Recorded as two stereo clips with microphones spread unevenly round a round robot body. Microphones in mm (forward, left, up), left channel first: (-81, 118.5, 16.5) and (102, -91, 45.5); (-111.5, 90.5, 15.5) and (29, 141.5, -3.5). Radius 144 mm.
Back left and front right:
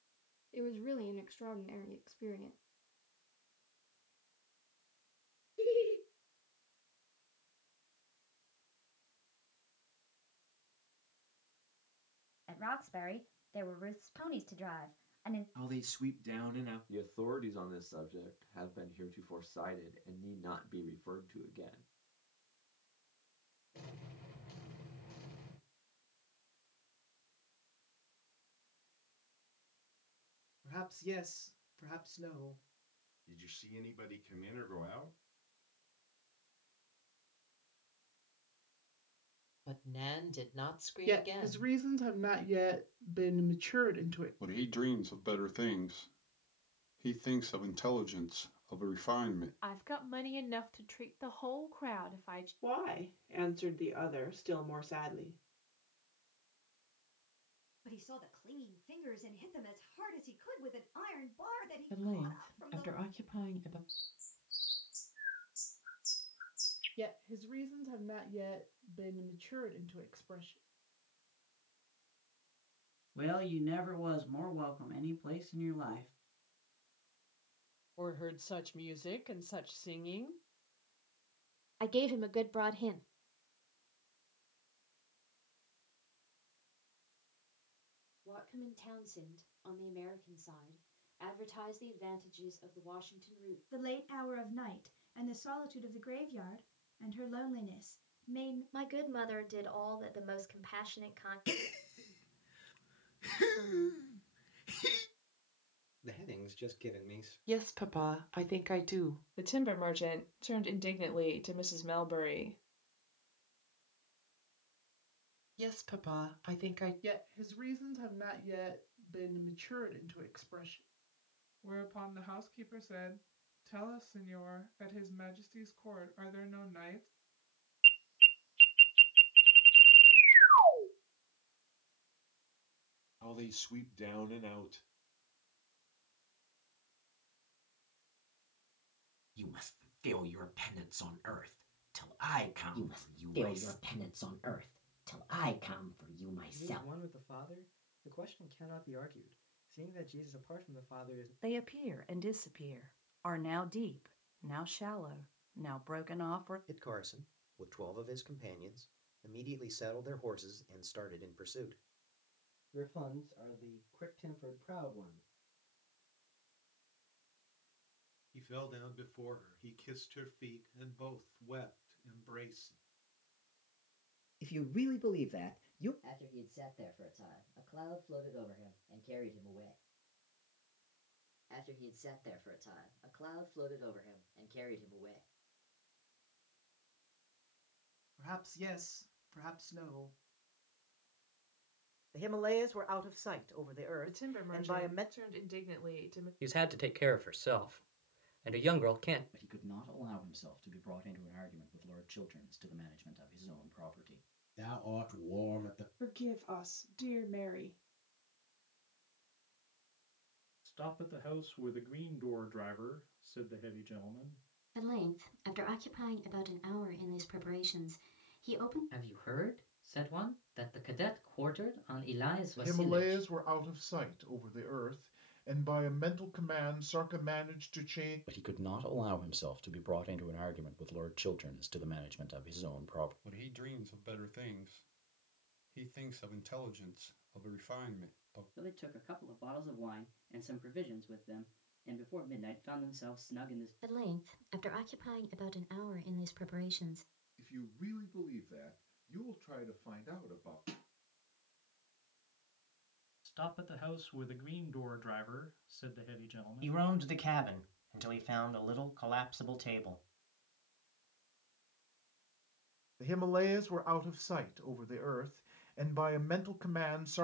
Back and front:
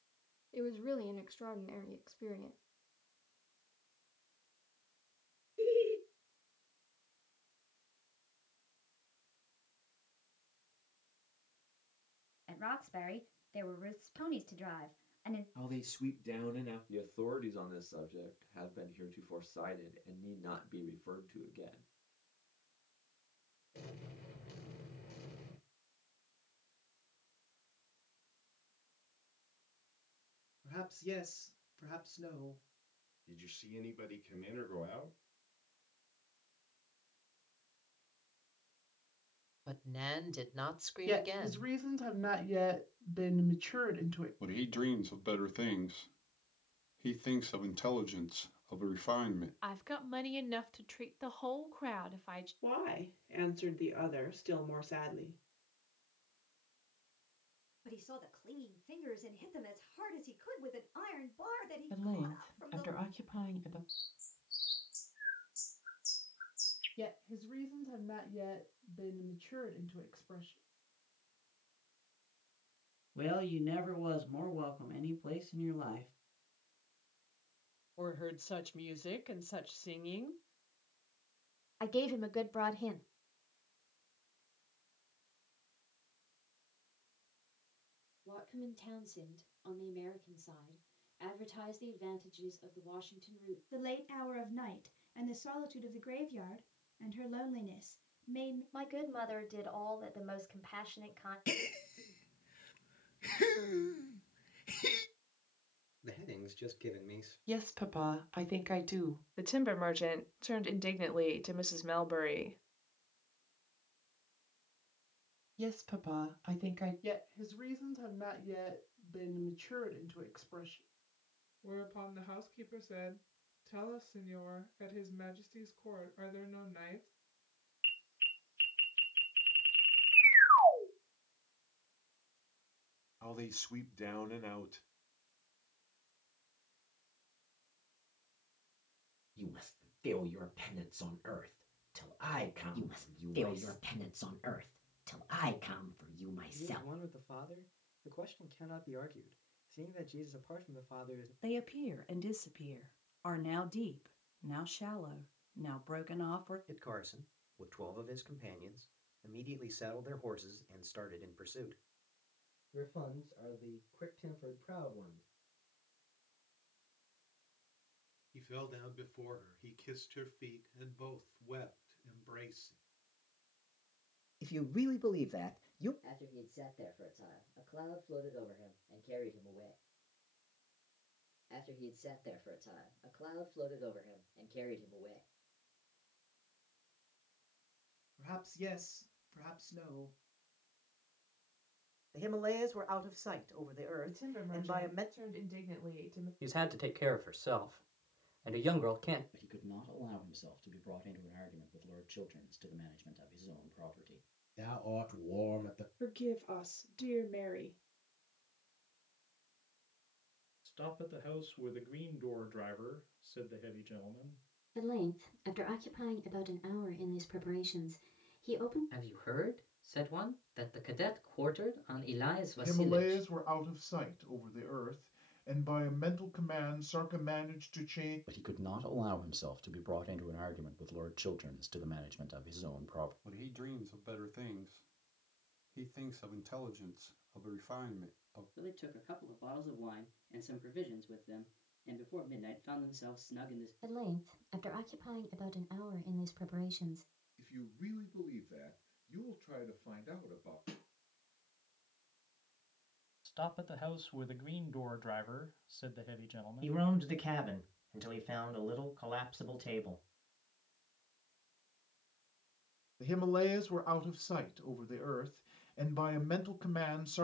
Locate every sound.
0.5 s a woman speaking: 145° left, 1.2 m
5.6 s laughter: 70° left, 1.6 m
12.5 s a woman speaking: 155° right, 1.8 m
15.6 s a man speaking: 100° right, 2 m
16.9 s a man speaking: 155° right, 2.5 m
23.7 s an explosion: 170° right, 3.5 m
30.6 s a man speaking: 160° right, 4.5 m
33.3 s a man speaking: 160° right, 3.5 m
39.7 s a woman speaking: 90° left, 1.5 m
41.1 s a woman speaking: 45° right, 1.2 m
44.4 s a man speaking: 175° left, 1.5 m
49.6 s a woman speaking: 85° left, 1.1 m
52.6 s a woman speaking: 155° right, 6.5 m
57.9 s a woman speaking: 175° right, 1.8 m
61.9 s a woman speaking: 175° left, 1.4 m
63.9 s a bird: 170° right, 4 m
67.0 s a woman speaking: 110° right, 1.2 m
73.2 s a man speaking: 175° right, 3.5 m
78.0 s a woman speaking: straight behind, 1.0 m
81.8 s a woman speaking: 110° right, 0.9 m
88.2 s a woman speaking: 150° right, 6 m
93.7 s a woman speaking: 170° left, 3 m
98.7 s a woman speaking: 70° right, 1.6 m
101.5 s a gasp: 170° left, 0.8 m
106.0 s a man speaking: 165° right, 3 m
107.5 s a woman speaking: 40° left, 1.2 m
109.4 s a woman speaking: 110° left, 1.2 m
115.6 s a woman speaking: 45° right, 1.5 m
117.0 s a woman speaking: 90° right, 1.8 m
121.6 s a woman speaking: 140° right, 4.5 m
127.8 s an alarm: straight ahead, 0.8 m
133.2 s a man speaking: 130° left, 1.4 m
139.4 s a woman speaking: 75° right, 2 m
142.7 s a woman speaking: 165° right, 1.5 m
146.5 s a man speaking: 175° right, 1.8 m
151.4 s a woman speaking: 140° right, 1.1 m
156.7 s a man speaking: 20° left, 1.2 m
162.7 s a man speaking: 165° right, 4.5 m
168.3 s a man speaking: 165° right, 3 m
174.4 s a man speaking: 145° left, 1.0 m
176.0 s a man speaking: 150° right, 3.5 m
181.5 s a man speaking: 130° right, 3.5 m
188.2 s a man speaking: 130° right, 3.5 m
192.1 s a man speaking: 35° left, 1.2 m
194.1 s a woman speaking: 40° right, 1.2 m
196.4 s a man speaking: 10° right, 1.1 m
199.3 s a man speaking: 140° right, 5.5 m
204.6 s a man speaking: straight behind, 5 m
206.0 s a woman speaking: 150° right, 5.5 m
210.7 s a man speaking: 150° right, 4 m
214.8 s a woman speaking: 105° right, 2.5 m
218.9 s a man speaking: 170° right, 2 m
222.6 s a man speaking: 110° right, 1.4 m
228.3 s a man speaking: 15° left, 1.1 m
233.2 s a man speaking: 5° right, 1.4 m
238.6 s a man speaking: 145° right, 6.5 m
243.8 s a woman speaking: 20° right, 1.1 m
247.4 s a man speaking: 150° right, 4.5 m
250.7 s a snare drum: 110° right, 2.5 m
253.2 s a man speaking: 140° left, 1.6 m
256.6 s a man speaking: 65° right, 2.5 m
263.0 s a man speaking: 135° right, 1.2 m